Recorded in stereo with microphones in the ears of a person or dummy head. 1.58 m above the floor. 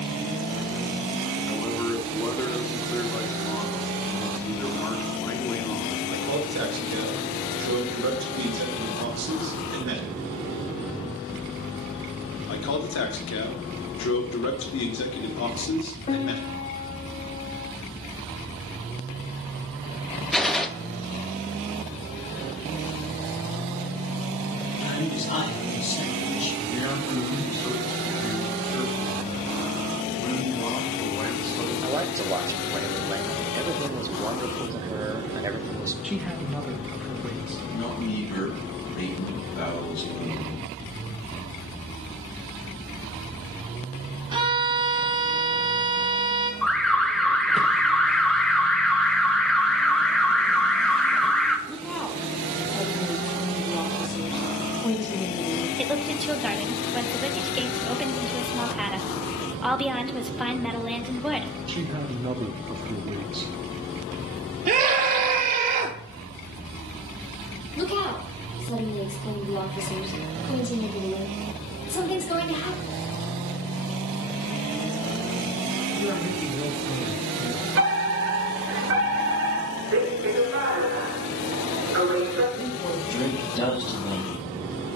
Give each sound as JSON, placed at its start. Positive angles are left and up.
{"t": 1.5, "sound": "a man speaking", "side_deg": 15, "distance_m": 1.5}
{"t": 6.1, "sound": "a man speaking", "side_deg": -70, "distance_m": 2.5}
{"t": 12.5, "sound": "a man speaking", "side_deg": 70, "distance_m": 1.5}
{"t": 16.1, "sound": "a piano", "side_deg": 35, "distance_m": 1.2}
{"t": 20.3, "sound": "a gunshot", "side_deg": 5, "distance_m": 0.9}
{"t": 24.8, "sound": "a man speaking", "side_deg": 40, "distance_m": 4.5}
{"t": 26.6, "sound": "a man speaking", "side_deg": 15, "distance_m": 3.5}
{"t": 31.8, "sound": "a man speaking", "side_deg": -15, "distance_m": 1.0}
{"t": 36.0, "sound": "a man speaking", "side_deg": -5, "distance_m": 1.1}
{"t": 37.7, "sound": "a man speaking", "side_deg": 65, "distance_m": 6.0}
{"t": 44.3, "sound": "a violin", "side_deg": -25, "distance_m": 0.9}
{"t": 46.6, "sound": "an alarm", "side_deg": 0, "distance_m": 0.7}
{"t": 51.7, "sound": "a woman speaking", "side_deg": 5, "distance_m": 0.9}
{"t": 55.8, "sound": "a woman speaking", "side_deg": -5, "distance_m": 1.2}
{"t": 61.7, "sound": "a man speaking", "side_deg": -25, "distance_m": 0.8}
{"t": 64.7, "sound": "a scream", "side_deg": -45, "distance_m": 1.3}
{"t": 67.8, "sound": "a woman speaking", "side_deg": 35, "distance_m": 5.5}
{"t": 75.9, "sound": "a man speaking", "side_deg": 75, "distance_m": 6.0}
{"t": 77.8, "sound": "a fire alarm", "side_deg": -60, "distance_m": 2.0}
{"t": 82.6, "sound": "a man speaking", "side_deg": 20, "distance_m": 5.5}